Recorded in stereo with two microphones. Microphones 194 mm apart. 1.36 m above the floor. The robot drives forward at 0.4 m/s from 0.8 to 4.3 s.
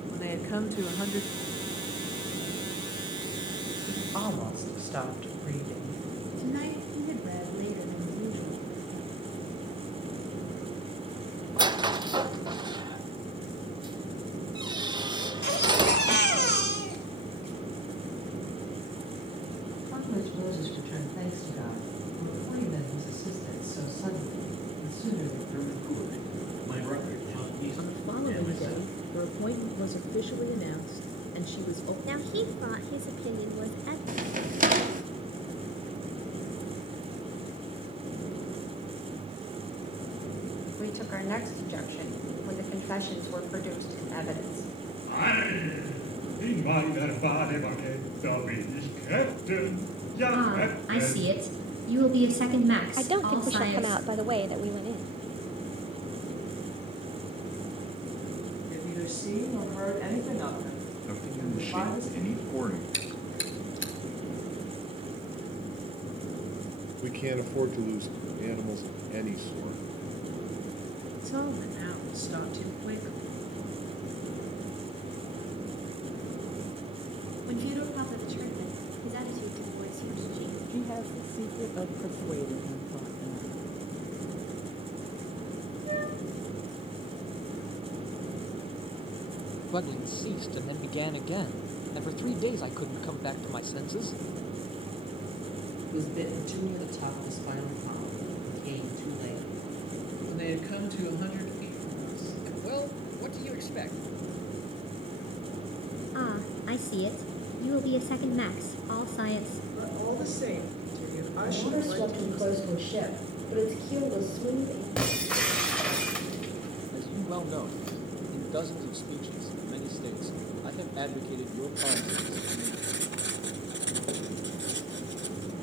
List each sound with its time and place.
0.1 s a woman speaking: 10° left (ahead or behind), 1.5 m; by 1.3 s 15° left (ahead or behind), 1.3 m
3.9 s a woman speaking: 10° right (ahead or behind), 6 m
6.4 s a woman speaking: 75° right (ahead or behind), 1.9 m
11.6 s a squeak: 20° right (ahead or behind), 0.6 m
15.2 s a baby crying: 60° left (ahead or behind), 3 m
19.7 s a woman speaking: 5° left (ahead or behind), 9.5 m
25.5 s a man speaking: 15° right (ahead or behind), 9.5 m
27.8 s a woman speaking: 80° left, 0.8 m
32.0 s a woman speaking: 75° right (ahead or behind), 1.1 m
34.1 s a crack: 40° right (ahead or behind), 3 m
40.8 s a woman speaking: 15° left (ahead or behind), 4.5 m
45.1 s singing: 55° left (ahead or behind), 3 m
50.3 s a woman speaking: 80° right, 3 m
53.0 s a woman speaking: 30° right (ahead or behind), 0.9 m
58.7 s a woman speaking: 10° right (ahead or behind), 9.5 m
61.1 s a man speaking: 5° left (ahead or behind), 2 m
62.9 s chewing: 75° left (ahead or behind), 2.5 m
67.0 s a man speaking: 45° right (ahead or behind), 1.3 m
71.2 s a woman speaking: 75° right (ahead or behind), 3 m
77.5 s a woman speaking: 75° right (ahead or behind), 3 m
80.7 s a woman speaking: 10° left (ahead or behind), 0.6 m
85.8 s a flute: 30° right (ahead or behind), 4 m
89.7 s a man speaking: 25° left (ahead or behind), 0.5 m
95.9 s a woman speaking: 45° right (ahead or behind), 4 m
100.3 s a woman speaking: 50° left (ahead or behind), 6 m
102.6 s a man speaking: 50° left (ahead or behind), 1.2 m
106.1 s a woman speaking: 75° left (ahead or behind), 0.7 m
109.8 s a woman speaking: 70° right (ahead or behind), 4 m
111.5 s a woman speaking: 25° right (ahead or behind), 6 m
115.0 s breaking glass: 5° left (ahead or behind), 4 m
116.9 s a man speaking: 25° right (ahead or behind), 1.3 m
121.8 s writing: 65° right (ahead or behind), 0.9 m